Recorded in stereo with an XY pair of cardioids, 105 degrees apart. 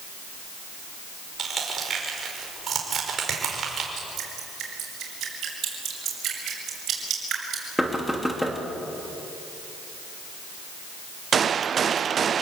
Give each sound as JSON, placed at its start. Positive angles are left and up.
{"t": 1.4, "sound": "crushing", "azimuth_deg": -45, "distance_m": 5.5}
{"t": 4.0, "sound": "dripping", "azimuth_deg": -70, "distance_m": 7.5}
{"t": 7.8, "sound": "knocking", "azimuth_deg": 5, "distance_m": 3.0}
{"t": 11.3, "sound": "a gunshot", "azimuth_deg": -45, "distance_m": 0.5}